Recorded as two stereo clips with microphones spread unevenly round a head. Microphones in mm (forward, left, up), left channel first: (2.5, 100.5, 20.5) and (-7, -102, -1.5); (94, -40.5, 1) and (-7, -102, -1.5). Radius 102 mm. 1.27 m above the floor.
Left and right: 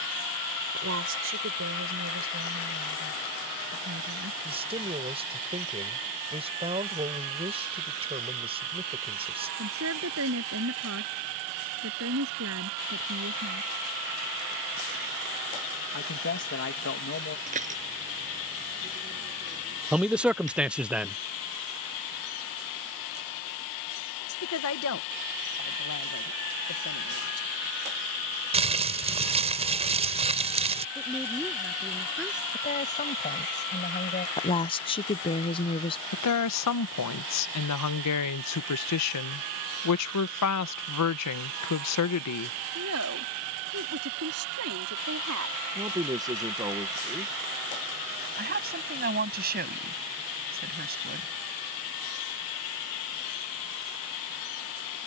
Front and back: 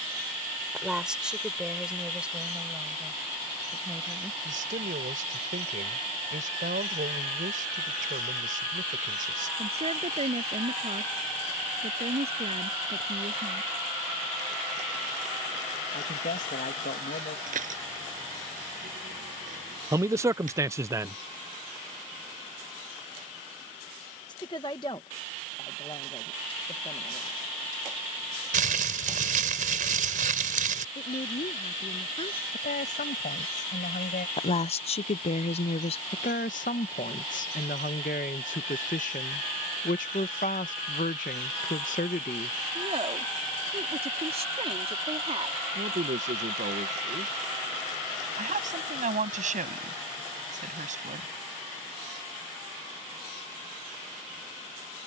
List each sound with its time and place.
0.7 s a woman speaking: 65° right; by 4.3 s 70° right
4.5 s a man speaking: 155° right
9.6 s a woman speaking: 115° right
15.9 s a man speaking: 50° left
17.5 s dishes clattering: 150° right
19.9 s a man speaking: 155° right
24.3 s a woman speaking: 100° left
28.5 s crumpling: 155° right
30.9 s a woman speaking: 5° right
32.5 s a woman speaking: 30° left
34.4 s a woman speaking: 20° left
36.1 s a woman speaking: 80° left
42.8 s a woman speaking: 110° right
45.8 s a man speaking: 160° right
48.4 s a woman speaking: 140° right